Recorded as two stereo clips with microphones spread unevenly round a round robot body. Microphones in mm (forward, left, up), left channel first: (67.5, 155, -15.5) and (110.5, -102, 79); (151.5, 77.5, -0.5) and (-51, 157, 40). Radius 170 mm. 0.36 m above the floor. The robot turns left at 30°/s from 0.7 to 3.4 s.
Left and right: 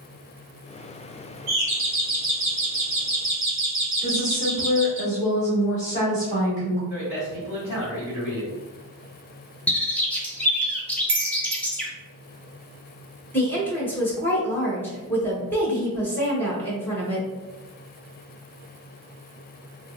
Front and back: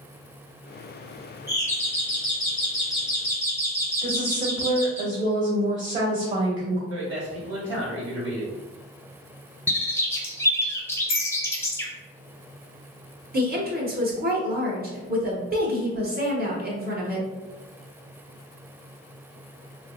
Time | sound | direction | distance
1.5 | a doorbell | 50° right | 1.3 m
4.0 | a woman speaking | 145° left | 1.4 m
6.9 | a man speaking | 175° right | 1.6 m
9.7 | a bird | 40° left | 0.8 m
11.1 | a chime | 110° right | 0.6 m
13.3 | a woman speaking | 135° left | 0.9 m